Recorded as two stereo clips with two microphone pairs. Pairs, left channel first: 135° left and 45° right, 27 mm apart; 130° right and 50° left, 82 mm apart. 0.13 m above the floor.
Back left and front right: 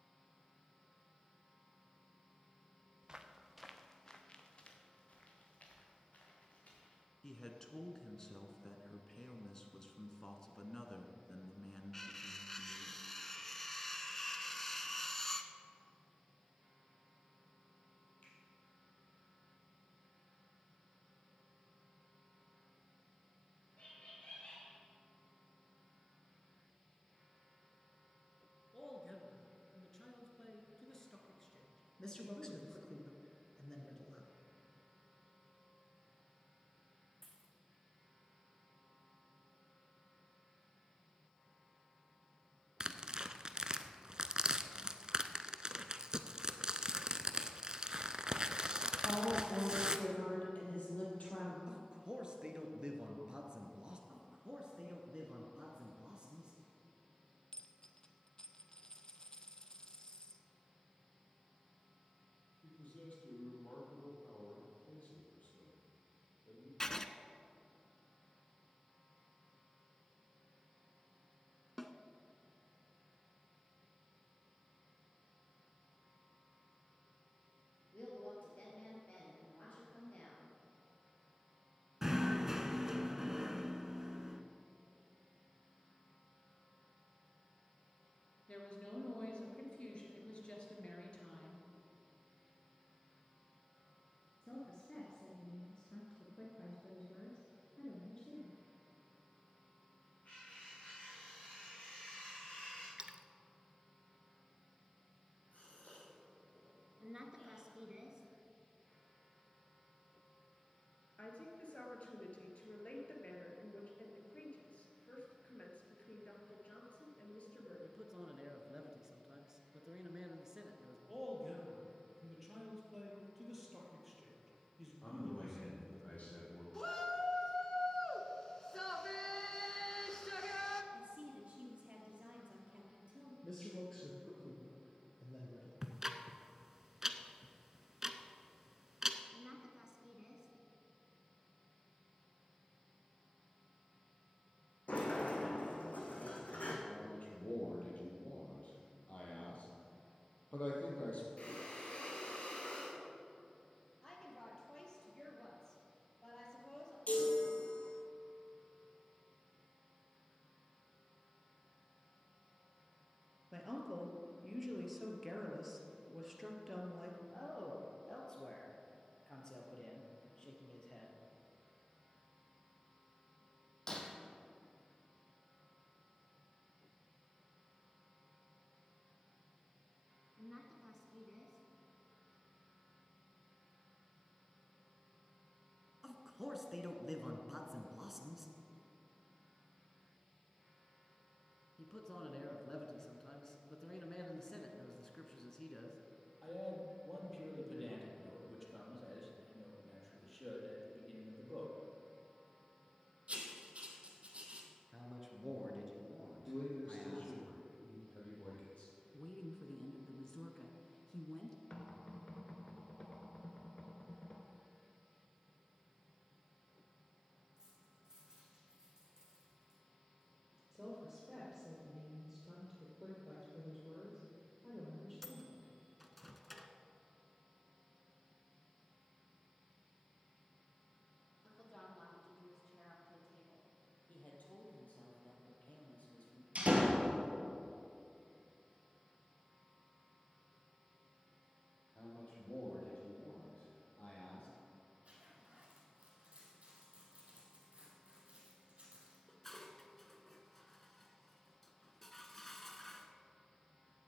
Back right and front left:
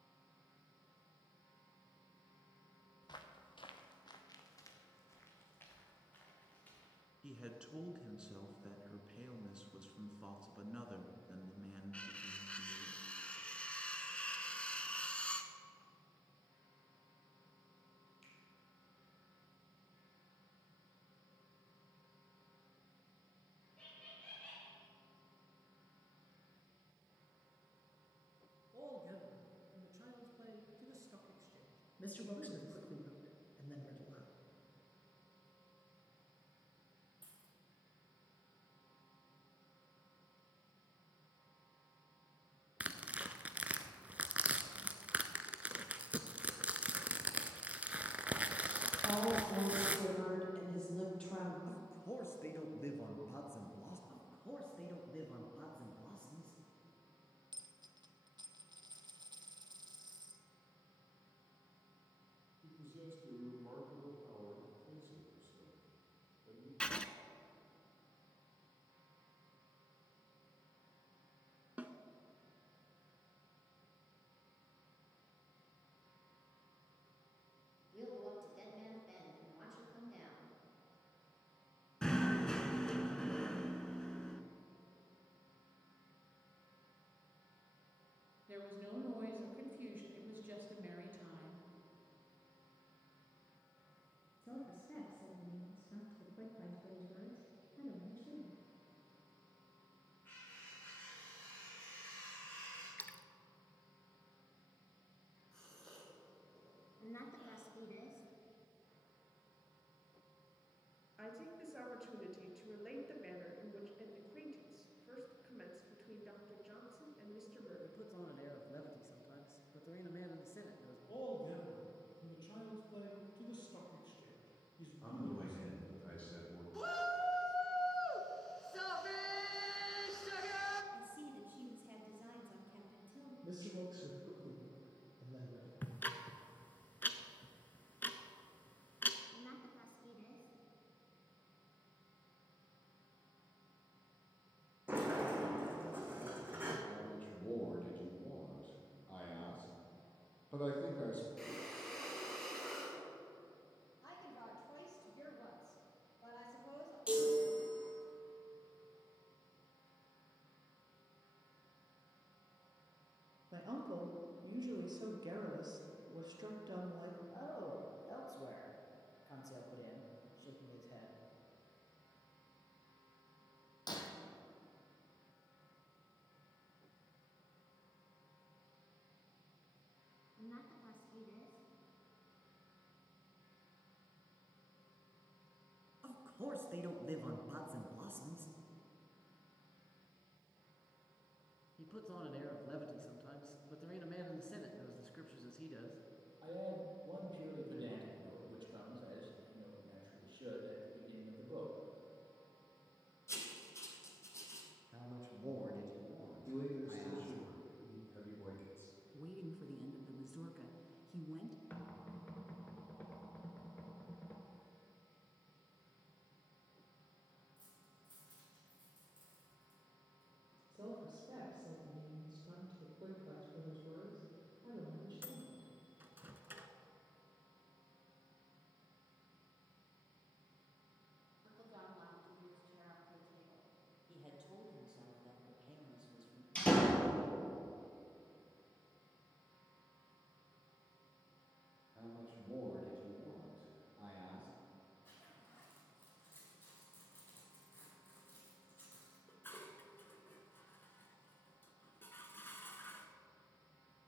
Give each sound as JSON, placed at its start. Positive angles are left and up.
{"t": 3.0, "sound": "footsteps", "azimuth_deg": -100, "distance_m": 1.5}
{"t": 7.2, "sound": "a man speaking", "azimuth_deg": 110, "distance_m": 1.2}
{"t": 11.9, "sound": "cutlery clinking", "azimuth_deg": -165, "distance_m": 0.8}
{"t": 18.2, "sound": "a finger snap", "azimuth_deg": 140, "distance_m": 3.5}
{"t": 23.8, "sound": "laughter", "azimuth_deg": 155, "distance_m": 2.5}
{"t": 28.7, "sound": "a man speaking", "azimuth_deg": 70, "distance_m": 1.8}
{"t": 32.0, "sound": "a man speaking", "azimuth_deg": 180, "distance_m": 1.9}
{"t": 37.2, "sound": "a dropped coin", "azimuth_deg": 55, "distance_m": 4.0}
{"t": 42.8, "sound": "tearing paper", "azimuth_deg": -10, "distance_m": 0.6}
{"t": 49.0, "sound": "a woman speaking", "azimuth_deg": 155, "distance_m": 4.5}
{"t": 51.7, "sound": "a man speaking", "azimuth_deg": -85, "distance_m": 1.6}
{"t": 54.1, "sound": "a man speaking", "azimuth_deg": -60, "distance_m": 1.4}
{"t": 57.5, "sound": "a dropped coin", "azimuth_deg": 75, "distance_m": 0.7}
{"t": 62.6, "sound": "a man speaking", "azimuth_deg": 110, "distance_m": 3.0}
{"t": 66.8, "sound": "writing", "azimuth_deg": 170, "distance_m": 0.5}
{"t": 71.8, "sound": "a snare drum", "azimuth_deg": 50, "distance_m": 0.7}
{"t": 77.9, "sound": "a woman speaking", "azimuth_deg": 135, "distance_m": 3.0}
{"t": 82.0, "sound": "knocking", "azimuth_deg": -65, "distance_m": 0.7}
{"t": 88.5, "sound": "a woman speaking", "azimuth_deg": 110, "distance_m": 2.5}
{"t": 94.4, "sound": "a woman speaking", "azimuth_deg": 180, "distance_m": 1.8}
{"t": 100.2, "sound": "cutlery clinking", "azimuth_deg": 165, "distance_m": 5.0}
{"t": 103.0, "sound": "a splash", "azimuth_deg": -70, "distance_m": 0.6}
{"t": 105.5, "sound": "a gasp", "azimuth_deg": 145, "distance_m": 4.5}
{"t": 107.0, "sound": "a woman speaking", "azimuth_deg": -95, "distance_m": 1.5}
{"t": 111.2, "sound": "a woman speaking", "azimuth_deg": 135, "distance_m": 2.0}
{"t": 117.8, "sound": "a man speaking", "azimuth_deg": -100, "distance_m": 1.3}
{"t": 121.1, "sound": "a man speaking", "azimuth_deg": -130, "distance_m": 3.5}
{"t": 125.0, "sound": "a man speaking", "azimuth_deg": 155, "distance_m": 4.5}
{"t": 126.7, "sound": "a shout", "azimuth_deg": 155, "distance_m": 1.0}
{"t": 130.9, "sound": "a woman speaking", "azimuth_deg": -15, "distance_m": 2.5}
{"t": 133.4, "sound": "a man speaking", "azimuth_deg": 70, "distance_m": 2.0}
{"t": 135.8, "sound": "ticking", "azimuth_deg": -95, "distance_m": 0.7}
{"t": 139.3, "sound": "a woman speaking", "azimuth_deg": -80, "distance_m": 1.6}
{"t": 144.9, "sound": "a sliding door", "azimuth_deg": 115, "distance_m": 2.0}
{"t": 146.9, "sound": "a man speaking", "azimuth_deg": 160, "distance_m": 3.0}
{"t": 151.4, "sound": "breathing", "azimuth_deg": 145, "distance_m": 3.0}
{"t": 154.0, "sound": "a woman speaking", "azimuth_deg": -160, "distance_m": 3.0}
{"t": 157.1, "sound": "a chime", "azimuth_deg": 125, "distance_m": 1.7}
{"t": 163.5, "sound": "a woman speaking", "azimuth_deg": 45, "distance_m": 2.0}
{"t": 167.3, "sound": "a man speaking", "azimuth_deg": -165, "distance_m": 2.5}
{"t": 173.9, "sound": "breaking glass", "azimuth_deg": -160, "distance_m": 1.8}
{"t": 180.4, "sound": "a woman speaking", "azimuth_deg": -140, "distance_m": 1.1}
{"t": 186.0, "sound": "a man speaking", "azimuth_deg": 25, "distance_m": 1.4}
{"t": 191.8, "sound": "a man speaking", "azimuth_deg": 170, "distance_m": 1.4}
{"t": 196.4, "sound": "a man speaking", "azimuth_deg": 55, "distance_m": 3.5}
{"t": 203.3, "sound": "writing", "azimuth_deg": -80, "distance_m": 1.6}
{"t": 204.9, "sound": "a man speaking", "azimuth_deg": 30, "distance_m": 2.0}
{"t": 206.4, "sound": "a man speaking", "azimuth_deg": 170, "distance_m": 4.0}
{"t": 209.1, "sound": "a woman speaking", "azimuth_deg": 130, "distance_m": 1.2}
{"t": 211.7, "sound": "knocking", "azimuth_deg": 170, "distance_m": 1.4}
{"t": 217.6, "sound": "keys jangling", "azimuth_deg": -105, "distance_m": 4.5}
{"t": 220.7, "sound": "a woman speaking", "azimuth_deg": 35, "distance_m": 3.0}
{"t": 225.2, "sound": "a microwave", "azimuth_deg": 50, "distance_m": 0.9}
{"t": 231.4, "sound": "a woman speaking", "azimuth_deg": 70, "distance_m": 3.5}
{"t": 234.1, "sound": "a man speaking", "azimuth_deg": 125, "distance_m": 3.0}
{"t": 236.6, "sound": "a door slam", "azimuth_deg": -60, "distance_m": 2.5}
{"t": 241.9, "sound": "a man speaking", "azimuth_deg": 120, "distance_m": 4.5}
{"t": 245.1, "sound": "a zipper", "azimuth_deg": -75, "distance_m": 5.0}
{"t": 249.3, "sound": "dishes clattering", "azimuth_deg": -155, "distance_m": 1.0}